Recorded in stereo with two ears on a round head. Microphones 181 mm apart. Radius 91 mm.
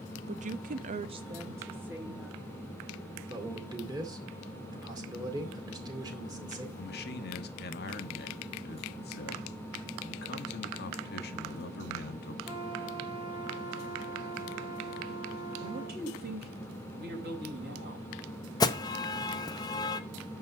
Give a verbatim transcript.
But you can urge them to say no. But when we do this, the possibility of distinguishing the sensation. Machine is an iron man is uh, comes into competition with other men to. What do you think we are building now?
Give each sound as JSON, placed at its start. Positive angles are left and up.
{"t": 0.3, "sound": "a woman speaking", "side_deg": -30, "distance_m": 0.6}
{"t": 3.3, "sound": "a man speaking", "side_deg": -20, "distance_m": 2.0}
{"t": 6.8, "sound": "a man speaking", "side_deg": 50, "distance_m": 1.3}
{"t": 12.4, "sound": "a trumpet", "side_deg": -30, "distance_m": 2.5}
{"t": 15.6, "sound": "a man speaking", "side_deg": -50, "distance_m": 3.5}
{"t": 18.6, "sound": "an alarm", "side_deg": 20, "distance_m": 0.7}